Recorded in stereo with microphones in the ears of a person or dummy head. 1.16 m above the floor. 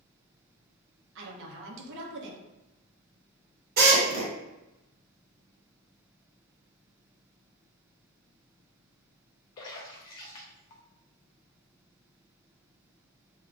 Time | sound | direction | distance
1.1 | a woman speaking | 65° right (ahead or behind) | 0.9 m
3.8 | a drill | 50° right (ahead or behind) | 1.1 m
9.6 | a splash | 20° left (ahead or behind) | 0.5 m